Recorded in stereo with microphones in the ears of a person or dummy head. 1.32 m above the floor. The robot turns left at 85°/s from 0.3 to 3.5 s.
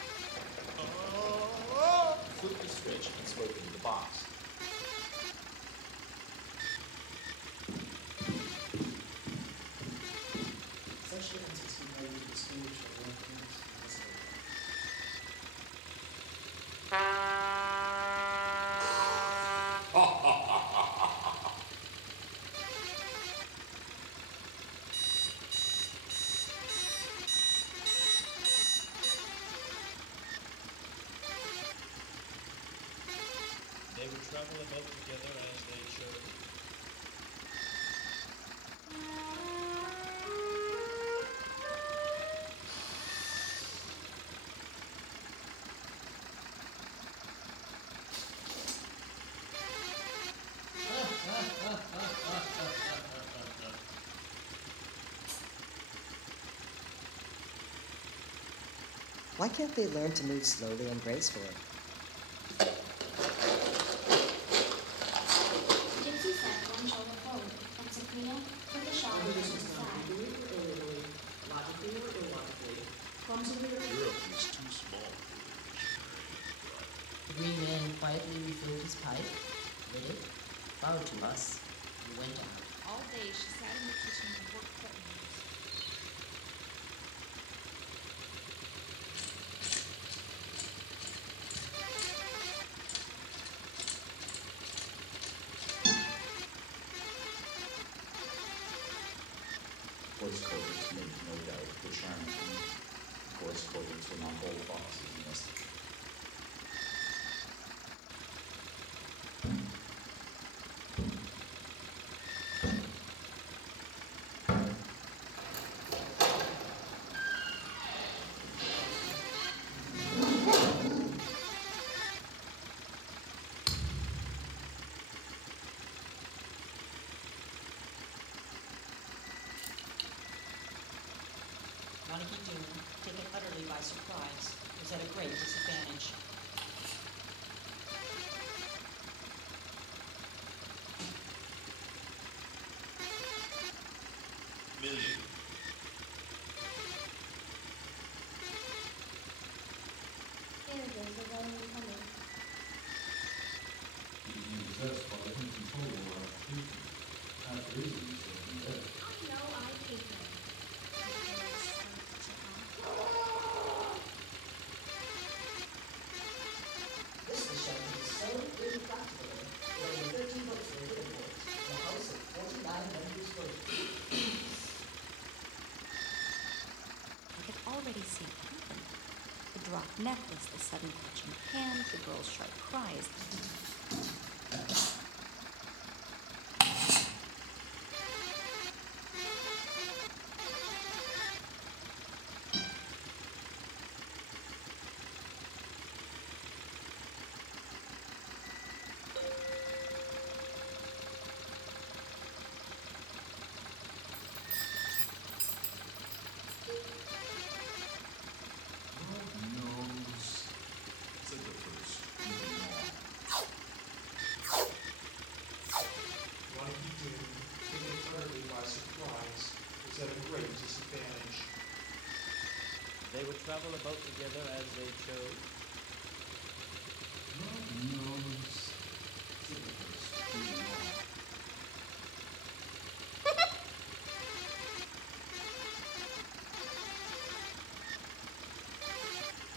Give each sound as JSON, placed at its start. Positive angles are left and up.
{"t": 0.8, "sound": "a scream", "azimuth_deg": -45, "distance_m": 0.7}
{"t": 2.2, "sound": "a man speaking", "side_deg": 60, "distance_m": 1.5}
{"t": 7.7, "sound": "footsteps", "side_deg": 20, "distance_m": 1.3}
{"t": 11.0, "sound": "a man speaking", "side_deg": -55, "distance_m": 2.0}
{"t": 16.9, "sound": "a trumpet", "side_deg": -10, "distance_m": 0.7}
{"t": 18.8, "sound": "laughter", "side_deg": -40, "distance_m": 1.7}
{"t": 24.9, "sound": "an alarm clock", "side_deg": -50, "distance_m": 1.7}
{"t": 33.9, "sound": "a man speaking", "side_deg": 45, "distance_m": 1.0}
{"t": 38.9, "sound": "a flute", "side_deg": 5, "distance_m": 3.5}
{"t": 42.7, "sound": "a cupboard door", "side_deg": 15, "distance_m": 2.5}
{"t": 48.1, "sound": "crushing", "side_deg": -15, "distance_m": 5.0}
{"t": 50.9, "sound": "laughter", "side_deg": 30, "distance_m": 1.4}
{"t": 55.3, "sound": "a pop", "side_deg": 0, "distance_m": 6.5}
{"t": 59.4, "sound": "a man speaking", "side_deg": 20, "distance_m": 0.5}
{"t": 62.5, "sound": "dishes clattering", "side_deg": -65, "distance_m": 1.0}
{"t": 66.0, "sound": "a woman speaking", "side_deg": -20, "distance_m": 3.5}
{"t": 69.1, "sound": "a woman speaking", "side_deg": -55, "distance_m": 3.0}
{"t": 73.9, "sound": "a man speaking", "side_deg": -50, "distance_m": 1.0}
{"t": 77.3, "sound": "a woman speaking", "side_deg": 60, "distance_m": 0.9}
{"t": 82.8, "sound": "a woman speaking", "side_deg": -30, "distance_m": 0.9}
{"t": 85.7, "sound": "a ringtone", "side_deg": -25, "distance_m": 5.5}
{"t": 89.2, "sound": "a squeak", "side_deg": 35, "distance_m": 0.7}
{"t": 95.8, "sound": "a guitar", "side_deg": -30, "distance_m": 4.5}
{"t": 100.2, "sound": "a man speaking", "side_deg": -15, "distance_m": 1.8}
{"t": 105.6, "sound": "a finger snap", "side_deg": -10, "distance_m": 1.1}
{"t": 109.4, "sound": "a thud", "side_deg": 35, "distance_m": 1.3}
{"t": 115.4, "sound": "a door slam", "side_deg": -70, "distance_m": 3.0}
{"t": 119.7, "sound": "a dog barking", "side_deg": -40, "distance_m": 3.0}
{"t": 123.7, "sound": "a thud", "side_deg": 10, "distance_m": 1.1}
{"t": 129.6, "sound": "keys jangling", "side_deg": -10, "distance_m": 0.6}
{"t": 132.1, "sound": "a man speaking", "side_deg": -35, "distance_m": 1.8}
{"t": 136.6, "sound": "ticking", "side_deg": -30, "distance_m": 1.5}
{"t": 141.0, "sound": "a snare drum", "side_deg": 0, "distance_m": 2.0}
{"t": 144.8, "sound": "a man speaking", "side_deg": -35, "distance_m": 2.5}
{"t": 150.6, "sound": "a woman speaking", "side_deg": 20, "distance_m": 1.4}
{"t": 154.2, "sound": "a man speaking", "side_deg": 0, "distance_m": 4.5}
{"t": 159.0, "sound": "a woman speaking", "side_deg": -70, "distance_m": 1.9}
{"t": 162.8, "sound": "a scream", "side_deg": -45, "distance_m": 2.0}
{"t": 167.2, "sound": "a man speaking", "side_deg": -30, "distance_m": 5.5}
{"t": 173.7, "sound": "throat clearing", "side_deg": 45, "distance_m": 0.9}
{"t": 177.4, "sound": "a woman speaking", "side_deg": -35, "distance_m": 0.6}
{"t": 183.2, "sound": "writing", "side_deg": -30, "distance_m": 6.0}
{"t": 186.6, "sound": "ticking", "side_deg": -15, "distance_m": 0.8}
{"t": 192.5, "sound": "a guitar", "side_deg": -5, "distance_m": 4.5}
{"t": 199.2, "sound": "a clink", "side_deg": -55, "distance_m": 3.5}
{"t": 204.1, "sound": "a bell", "side_deg": -30, "distance_m": 0.5}
{"t": 206.7, "sound": "a cowbell", "side_deg": -5, "distance_m": 1.6}
{"t": 208.9, "sound": "a man speaking", "side_deg": -35, "distance_m": 2.0}
{"t": 213.3, "sound": "tape being pulled", "side_deg": -10, "distance_m": 0.5}
{"t": 216.5, "sound": "a man speaking", "side_deg": 5, "distance_m": 6.0}
{"t": 223.1, "sound": "a man speaking", "side_deg": -15, "distance_m": 0.6}
{"t": 227.3, "sound": "a man speaking", "side_deg": 15, "distance_m": 2.0}
{"t": 233.2, "sound": "a giggle", "side_deg": 5, "distance_m": 0.6}